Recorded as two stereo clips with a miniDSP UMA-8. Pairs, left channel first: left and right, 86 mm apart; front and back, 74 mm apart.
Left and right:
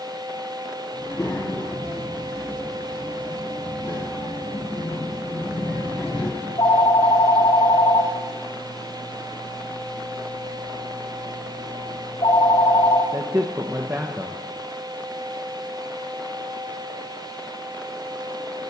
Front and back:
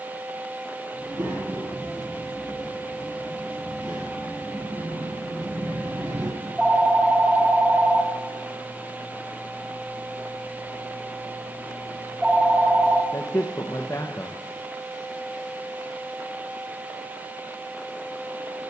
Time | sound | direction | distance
0.9 | a child speaking | 150° left | 9 m
6.4 | a phone ringing | 100° left | 1.9 m
13.1 | a man speaking | 35° right | 1.2 m